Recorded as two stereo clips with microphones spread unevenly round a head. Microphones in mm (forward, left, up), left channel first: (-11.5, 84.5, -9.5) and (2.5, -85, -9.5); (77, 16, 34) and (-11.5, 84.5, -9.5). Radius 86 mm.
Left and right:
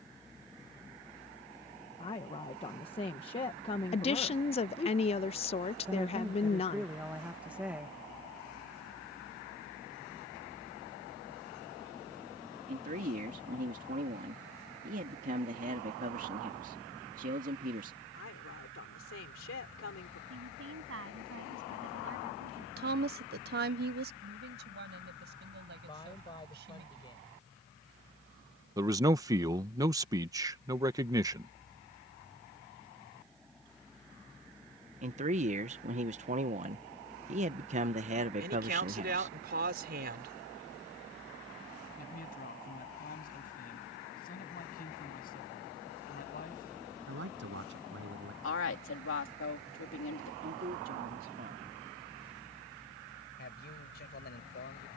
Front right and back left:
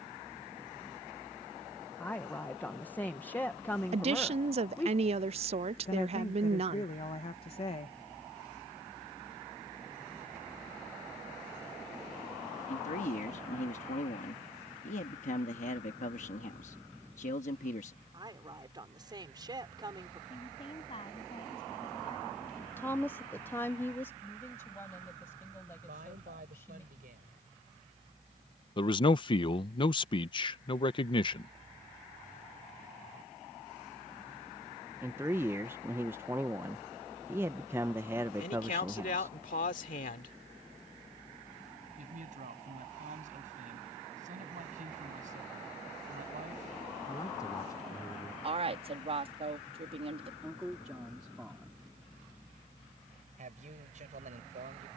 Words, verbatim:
I arrived on the same ship coming Additions of we... any other sort, then there I have been none. That's really all I have to say. In three years, when he was twenty-one, he had become the head of a publishing house, Shields and Peterson. I arrived on the same ship coming from the same time. Thomas, at the time he was moving to one end of the spindle-legged by and by the fun began. There was no feel, no speech, no recognition. In three years, when he was twenty-one, he had become the head of a and publishing house. And he counts it out in Pa's hand. Give me a drop from that palm's oak thing. Son of my king for my supper. For my life, I like to watch it, my lord. All right, said Roscoe, trooping into the Uncle John's farm. Have you gentlemen informed your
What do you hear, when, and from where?
2.0 s a woman speaking: 35° left
3.9 s a woman speaking: 150° left
5.8 s a woman speaking: 5° right
12.7 s a man speaking: 40° right
18.1 s a woman speaking: 85° left
20.3 s a woman speaking: 100° right
22.8 s a woman speaking: 120° right
24.2 s a woman speaking: 115° right
25.8 s a woman speaking: 160° left
28.8 s a man speaking: 15° right
35.0 s a man speaking: 135° right
38.4 s a man speaking: 50° right
42.0 s a man speaking: 135° left
47.1 s a man speaking: 105° right
48.4 s a woman speaking: 110° left
50.4 s a man speaking: 130° right
53.4 s a man speaking: 130° left